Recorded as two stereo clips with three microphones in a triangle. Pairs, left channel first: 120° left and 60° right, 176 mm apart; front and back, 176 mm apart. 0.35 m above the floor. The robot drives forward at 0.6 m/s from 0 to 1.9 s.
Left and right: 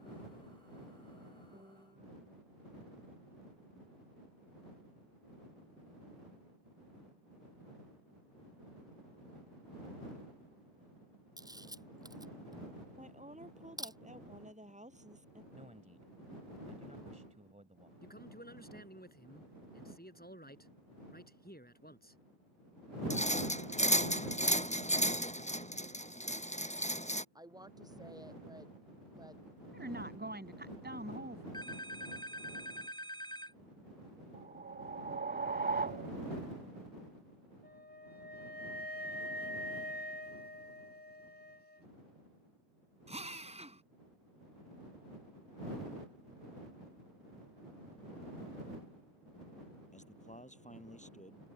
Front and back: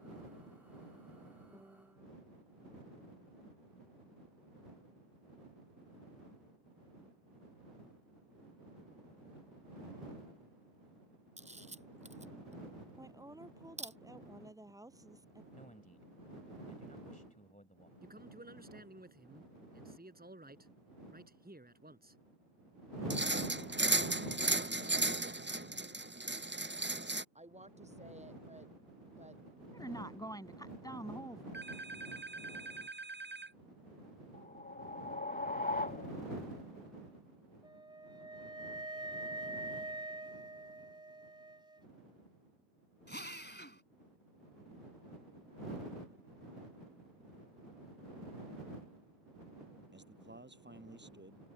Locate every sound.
1.5 s a piano: 105° right
11.4 s a camera shutter: 130° right
13.0 s a woman speaking: 110° right
15.5 s a man speaking: 25° right
18.0 s a man speaking: 150° left
23.1 s a rattle: 170° left
27.4 s a woman speaking: 130° right
29.7 s a woman speaking: 65° right
31.5 s a phone ringing: 175° right
34.3 s a whoosh: 30° right
37.6 s a flute: 120° left
43.1 s a drill: 10° right
49.9 s a man speaking: 170° left